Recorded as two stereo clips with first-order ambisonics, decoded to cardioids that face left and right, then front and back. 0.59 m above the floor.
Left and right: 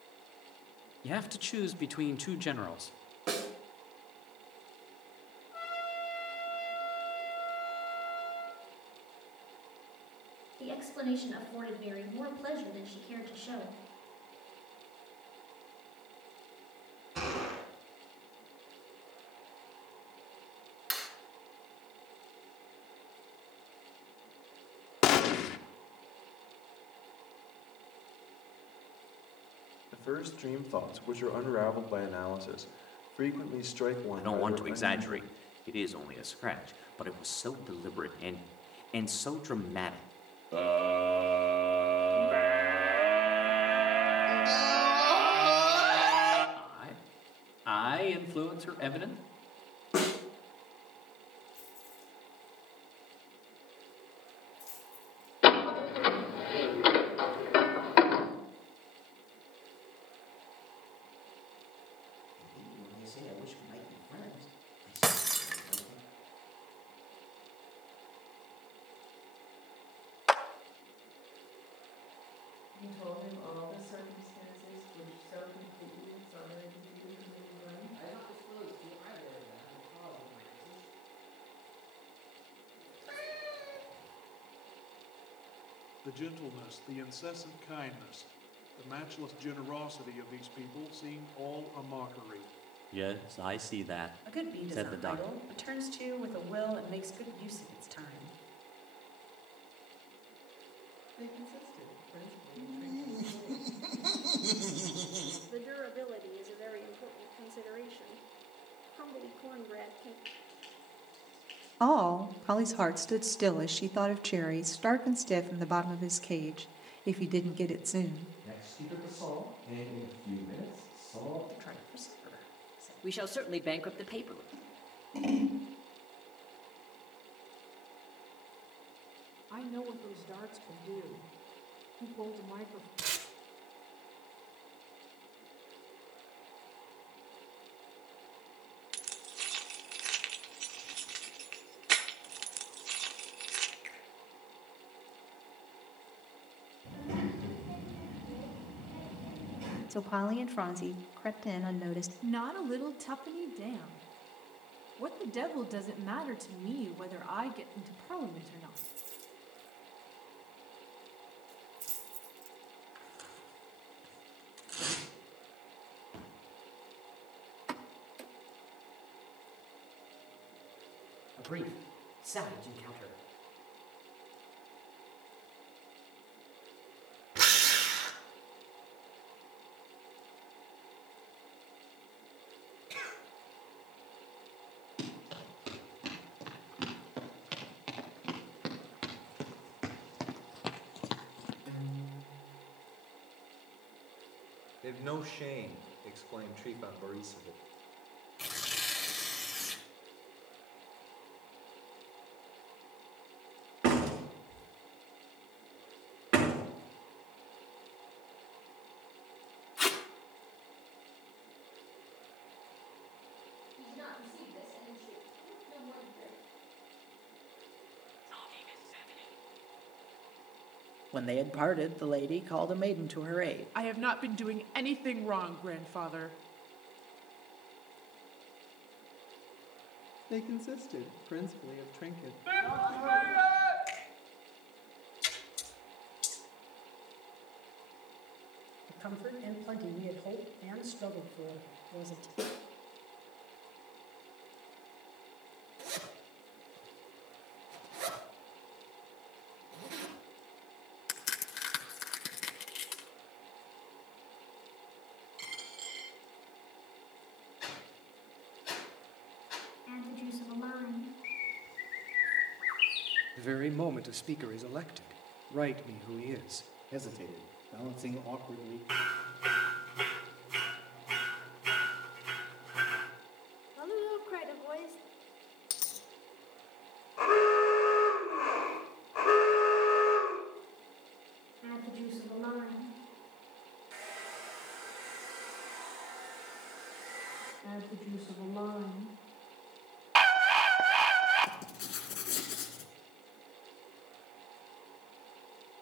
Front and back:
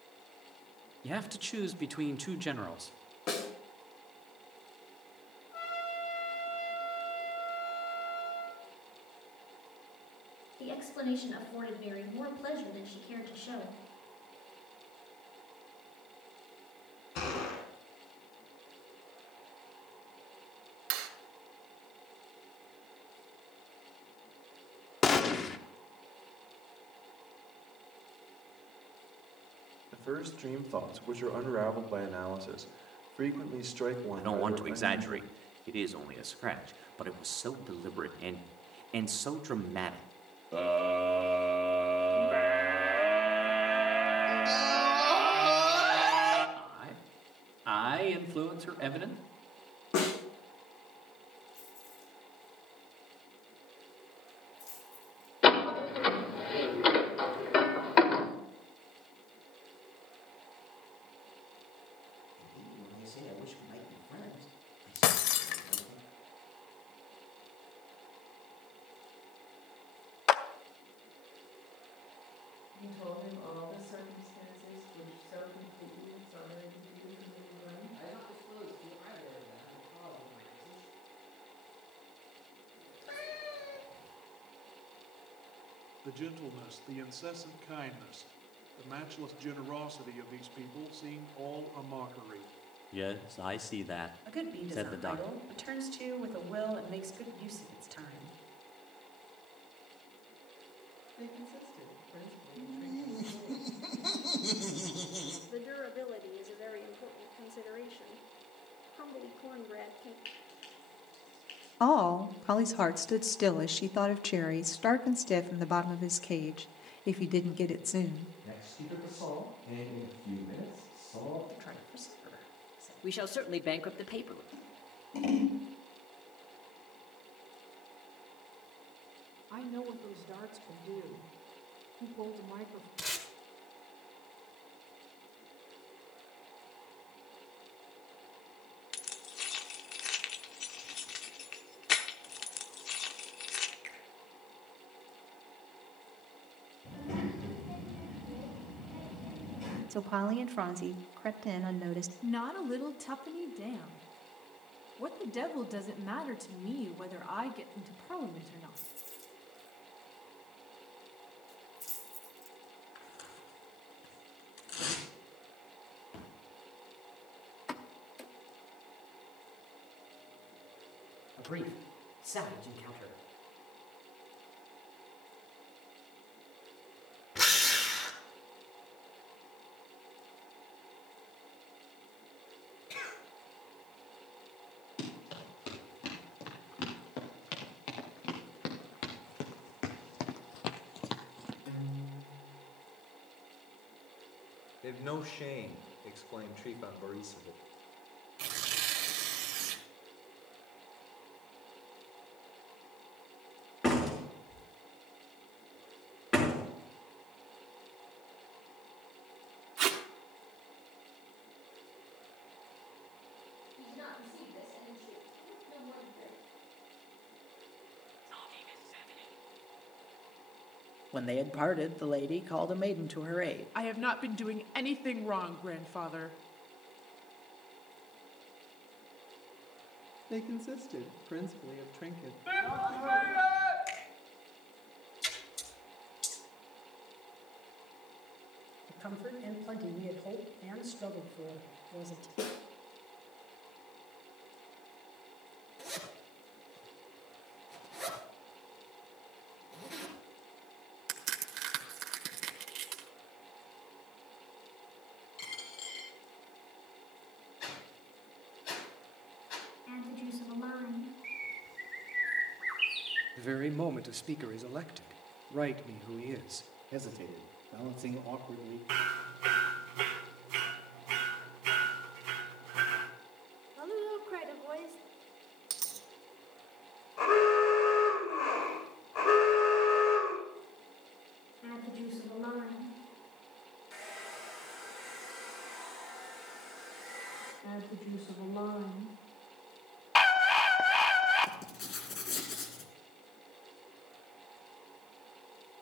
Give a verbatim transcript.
You have to choose between two generals. The explanation afforded Mary more pleasure than she cared to show. The first dream thoughts, which are unraveled by analysis, frequently strike one. I don't want to exaggerate. It is only a scratch, but it was so deliberate and and so dramatic. Uh... I, I influence her evidence. You told him all the circumstances which so completely exonerated you from the crime? I have not disclosed to you either of them the cause of my position. The gentleness, the incessant kindness, the matchless generosity of these people seem all a mockery. Yes, I see that, a good beat said is the doctor. Idle, but turns to with a will and makes good use of its time. They consisted. The durability is a very important consideration. Humbly cornbread can... All, Polly's heart stood still as she thought of Cherry, stark and stiff in the bottom of his cage, if he didn't get it soon. Next she took the salt, and in a few minutes, salt tried for supper. We shall certainly bankrupt the paper. I know what those darts can do. Who pulled the microphone? So Polly and Phronsie crept in unnoticed. Not a little tuppenny damn. What the devil does it matter to me whether I get into Parliament or not? A brief, savage encounter. They've no shame, exclaimed Trifon Borisovich. When they had parted, the lady called a maiden to her aid. I have not been doing anything wrong, grandfather. They consisted principally of trinkets. The comfort and plenty we had hoped and struggled for was it. The very moment a speaker is elected, write me who he is. Hesitated, balancing awkwardly. Hello, cried a voice. Add the juice of a lime. Add the juice of a lime.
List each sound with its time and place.
1.0 s a man speaking: 105° left, 0.7 m
3.3 s a snare drum: 45° right, 2.5 m
5.5 s a trumpet: 30° left, 6 m
10.6 s a woman speaking: 15° right, 6 m
17.1 s a gunshot: 25° right, 5 m
20.9 s a clap: 170° right, 2.5 m
25.0 s a gunshot: 65° left, 0.6 m
29.9 s a man speaking: 120° left, 1.6 m
34.2 s a man speaking: 150° left, 0.9 m
40.5 s a scream: 115° right, 1.1 m
46.6 s a man speaking: 145° left, 1.4 m
49.9 s a snare drum: 25° left, 7.5 m
51.5 s keys jangling: 45° left, 6.5 m
55.4 s a door slam: 55° left, 1.6 m
62.4 s a man speaking: 25° left, 7 m
65.0 s breaking glass: 10° right, 0.7 m
70.3 s a clap: straight ahead, 0.6 m
72.8 s a woman speaking: 35° left, 6.5 m
78.0 s a man speaking: 45° right, 5.5 m
82.8 s a cat meowing: 25° right, 4 m
86.0 s a man speaking: 140° left, 1.4 m
92.9 s a man speaking: 65° right, 0.6 m
94.2 s a woman speaking: 120° right, 2.5 m
101.2 s a woman speaking: 50° right, 5 m
102.5 s laughter: 70° right, 3.5 m
105.5 s a woman speaking: 45° right, 1.5 m
110.2 s frying: straight ahead, 7.5 m
111.8 s a woman speaking: 25° right, 0.7 m
118.4 s a man speaking: straight ahead, 5 m
121.5 s a woman speaking: 40° left, 4 m
123.0 s a man speaking: straight ahead, 1.0 m
124.5 s scissors: 15° right, 4 m
129.5 s a woman speaking: 145° right, 1.6 m
133.0 s tape being pulled: 80° right, 1.6 m
138.9 s keys jangling: 55° right, 0.7 m
143.8 s a finger snap: 20° right, 5.5 m
146.8 s a child speaking: 65° right, 8 m
149.9 s a woman speaking: 165° left, 0.7 m
152.2 s a woman speaking: 75° right, 1.1 m
158.8 s keys jangling: 85° right, 2.0 m
162.9 s tearing paper: 30° right, 4 m
166.1 s a splash: 35° right, 8 m
167.7 s a pop: 70° right, 0.8 m
171.4 s a man speaking: 30° right, 4 m
177.3 s a drill: 75° right, 1.4 m
182.9 s a cough: 40° right, 8.5 m
185.0 s running footsteps: 30° right, 7.5 m; by 191.6 s 105° left, 0.9 m
191.7 s a guitar: 20° right, 5 m
194.8 s a man speaking: 50° right, 1.4 m
198.4 s tearing paper: 175° left, 1.3 m
203.8 s a door slam: 75° right, 4.5 m
209.8 s tape being pulled: 160° left, 1.5 m
213.8 s a woman speaking: 25° right, 8 m
218.3 s whispering: 140° right, 1.4 m
221.1 s a man speaking: 85° right, 0.6 m
223.8 s a woman speaking: 75° right, 0.7 m
230.3 s a woman speaking: 90° left, 0.9 m
232.5 s a shout: 85° right, 3.5 m
233.9 s a finger snap: 30° left, 4.5 m
235.2 s a splash: 75° left, 2.5 m
238.9 s a woman speaking: 90° right, 2.5 m
242.4 s a snare drum: straight ahead, 5 m
245.8 s a zipper: 80° right, 3 m
251.1 s a crack: 140° left, 1.3 m
255.4 s a dropped coin: 35° right, 4.5 m
257.6 s a whoosh: 35° left, 3 m
259.9 s a woman speaking: 55° left, 5.5 m
261.2 s a bird: 90° left, 1.2 m
263.4 s a man speaking: 120° right, 0.8 m
266.9 s a man speaking: 160° right, 2 m
268.9 s hammering: 155° right, 1.5 m
273.8 s a woman speaking: 125° left, 1.5 m
275.7 s a dropped coin: 120° left, 1.3 m
277.2 s an alarm: 45° left, 8 m
281.6 s a woman speaking: 55° right, 7.5 m
283.9 s a hair dryer: 65° right, 6.5 m
287.6 s a woman speaking: 10° left, 1.9 m
290.1 s a scream: 65° right, 0.8 m
291.5 s writing: 55° left, 3 m